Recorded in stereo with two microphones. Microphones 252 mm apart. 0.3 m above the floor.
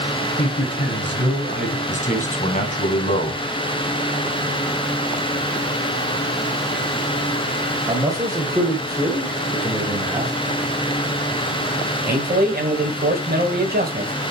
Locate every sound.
0.4 s a man speaking: 45° left (ahead or behind), 2 m
1.9 s a man speaking: 30° left (ahead or behind), 2.0 m
7.9 s a man speaking: 15° right (ahead or behind), 4 m
12.1 s a man speaking: 40° right (ahead or behind), 1.8 m